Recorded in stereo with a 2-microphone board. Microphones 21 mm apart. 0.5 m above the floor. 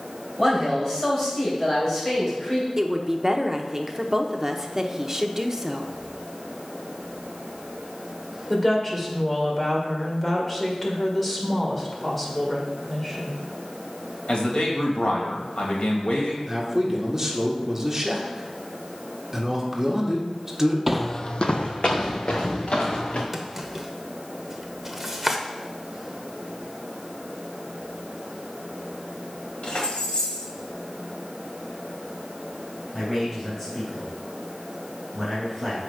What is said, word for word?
One hill was so steep that I was fain to creep. It would be better, I think, for both of us that he should do so. The Duchess knew all about her and vouchsafed to her the smallest possible recognition. As the day grew brighter, I began waving. Halfway down the slope was a shack, and off beyond it stood My rage is unspeakable. When I reflect,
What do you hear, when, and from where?
0.4 s a man speaking: 20° left (ahead or behind), 3 m
2.8 s a woman speaking: 20° right (ahead or behind), 0.8 m
8.5 s a woman speaking: 10° left (ahead or behind), 1.9 m
14.3 s a man speaking: 70° left (ahead or behind), 2.5 m
16.5 s a man speaking: 20° right (ahead or behind), 1.4 m
20.9 s footsteps: 15° right (ahead or behind), 0.5 m; by 23.2 s 80° left, 3.5 m
23.3 s a drawer: 10° right (ahead or behind), 0.9 m
29.6 s keys jangling: 70° left (ahead or behind), 1.9 m
32.9 s a man speaking: 15° left (ahead or behind), 3.5 m